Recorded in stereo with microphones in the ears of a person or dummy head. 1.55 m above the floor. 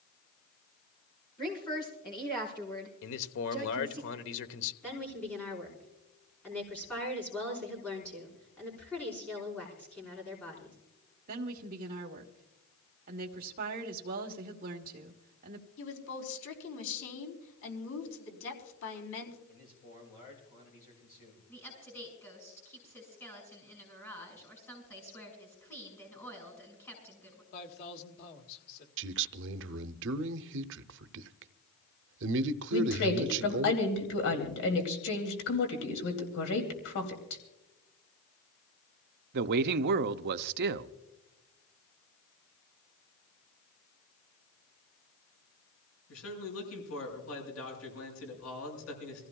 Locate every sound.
1.4 s a woman speaking: 25° left (ahead or behind), 5 m
3.0 s a man speaking: 70° left (ahead or behind), 1.1 m
4.8 s a woman speaking: 5° left (ahead or behind), 4.5 m
11.3 s a woman speaking: 45° right (ahead or behind), 1.2 m
15.8 s a woman speaking: 75° left (ahead or behind), 4 m
19.5 s a man speaking: 45° left (ahead or behind), 6.5 m
21.5 s a woman speaking: 10° left (ahead or behind), 6.5 m
27.5 s a man speaking: 55° left (ahead or behind), 1.6 m
29.0 s a man speaking: 65° right (ahead or behind), 0.7 m
32.7 s a woman speaking: 75° left (ahead or behind), 2.5 m
39.3 s a man speaking: 55° right (ahead or behind), 0.6 m
46.1 s a man speaking: 85° left, 6 m